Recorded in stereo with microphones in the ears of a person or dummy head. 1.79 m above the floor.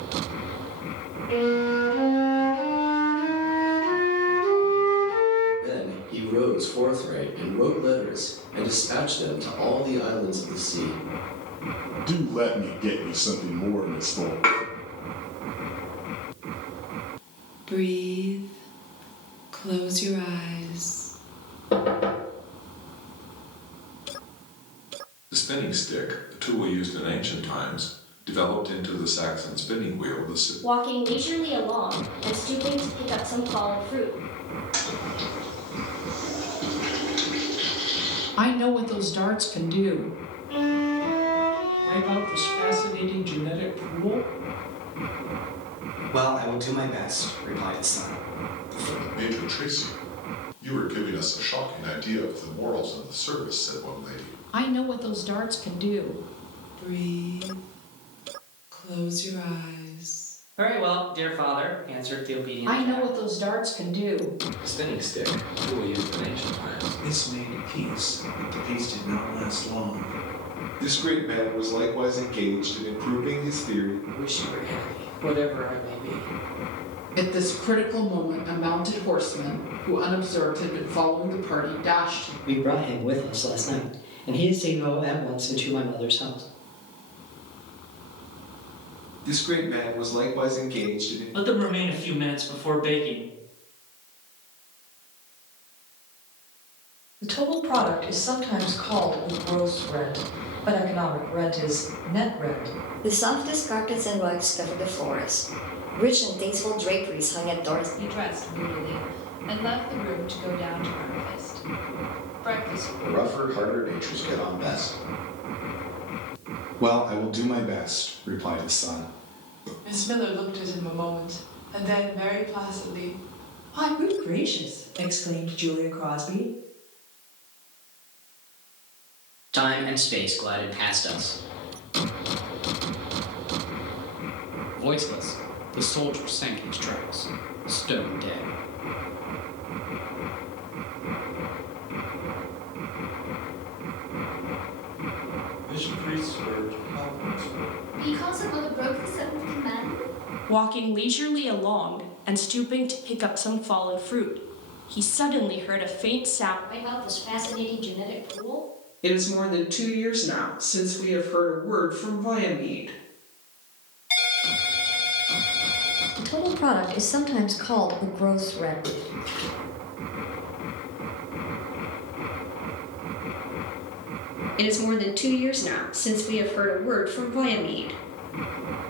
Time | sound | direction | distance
1.3 | a flute | 30° left (ahead or behind) | 1.6 m
5.6 | a man speaking | 40° right (ahead or behind) | 1.7 m
12.1 | a man speaking | 5° left (ahead or behind) | 0.5 m
14.4 | dishes clattering | 15° left (ahead or behind) | 1.5 m
17.7 | a woman speaking | centre (ahead or behind) | 0.8 m
21.7 | knocking | 45° left (ahead or behind) | 1.5 m
25.3 | a man speaking | 60° left (ahead or behind) | 1.2 m
30.6 | a woman speaking | 10° right (ahead or behind) | 1.1 m
34.7 | a toilet flushing | 50° right (ahead or behind) | 1.0 m
38.4 | a woman speaking | 75° left (ahead or behind) | 0.8 m
40.5 | a flute | 65° left (ahead or behind) | 1.4 m
41.8 | a woman speaking | 65° left (ahead or behind) | 2 m
46.1 | a man speaking | 60° right (ahead or behind) | 1.4 m
49.0 | a man speaking | 65° left (ahead or behind) | 1.3 m
54.5 | a woman speaking | 65° left (ahead or behind) | 0.6 m
56.8 | a woman speaking | 20° left (ahead or behind) | 1.4 m
60.6 | a man speaking | 55° right (ahead or behind) | 0.9 m
62.7 | a woman speaking | 15° right (ahead or behind) | 1.2 m
64.6 | a man speaking | 5° right (ahead or behind) | 0.9 m
67.0 | a man speaking | 70° left (ahead or behind) | 1.8 m
70.8 | a man speaking | 30° right (ahead or behind) | 1.0 m
74.1 | a man speaking | 5° left (ahead or behind) | 0.6 m
77.2 | a woman speaking | 55° left (ahead or behind) | 0.8 m
82.5 | a man speaking | 30° left (ahead or behind) | 1.2 m
89.2 | a man speaking | 60° right (ahead or behind) | 1.8 m
91.3 | a man speaking | 20° left (ahead or behind) | 1.9 m
97.2 | a woman speaking | 10° right (ahead or behind) | 1.8 m
103.0 | a woman speaking | 15° right (ahead or behind) | 0.8 m
108.0 | a woman speaking | 5° right (ahead or behind) | 1.7 m
113.0 | a man speaking | 10° right (ahead or behind) | 1.8 m
116.8 | a man speaking | 20° right (ahead or behind) | 0.5 m
119.8 | a woman speaking | 15° right (ahead or behind) | 2.0 m
124.0 | a woman speaking | 35° right (ahead or behind) | 0.9 m
129.5 | a man speaking | 55° right (ahead or behind) | 0.9 m
134.8 | a man speaking | 80° left | 0.6 m
145.6 | a man speaking | 10° right (ahead or behind) | 1.9 m
147.9 | a woman speaking | 55° right (ahead or behind) | 2.0 m
150.5 | a woman speaking | 60° left (ahead or behind) | 0.6 m
156.7 | a woman speaking | 75° left (ahead or behind) | 1.5 m
159.0 | a woman speaking | 35° left (ahead or behind) | 0.8 m
164.1 | a ringtone | 35° left (ahead or behind) | 1.6 m
166.2 | a woman speaking | 40° left (ahead or behind) | 0.5 m
168.8 | a splash | 65° left (ahead or behind) | 2 m
174.6 | a woman speaking | 35° left (ahead or behind) | 0.9 m